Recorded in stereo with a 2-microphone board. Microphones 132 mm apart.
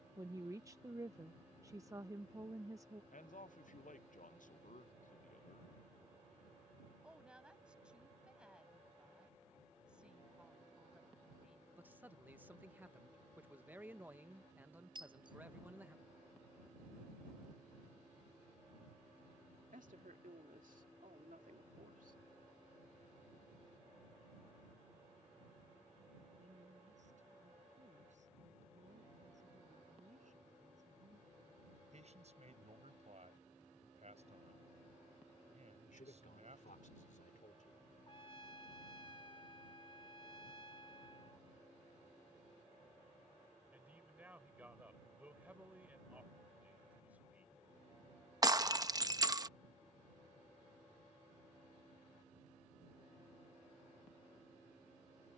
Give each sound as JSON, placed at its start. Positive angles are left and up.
{"t": 0.2, "sound": "a woman speaking", "side_deg": -25}
{"t": 3.1, "sound": "a man speaking", "side_deg": 80}
{"t": 7.0, "sound": "a woman speaking", "side_deg": -10}
{"t": 11.8, "sound": "a man speaking", "side_deg": -15}
{"t": 14.9, "sound": "breaking glass", "side_deg": -35}
{"t": 19.7, "sound": "a woman speaking", "side_deg": -75}
{"t": 26.4, "sound": "a woman speaking", "side_deg": -65}
{"t": 31.9, "sound": "a man speaking", "side_deg": -55}
{"t": 35.9, "sound": "a man speaking", "side_deg": 75}
{"t": 38.1, "sound": "a trumpet", "side_deg": 40}
{"t": 43.7, "sound": "a man speaking", "side_deg": -10}
{"t": 48.4, "sound": "breaking glass", "side_deg": -30}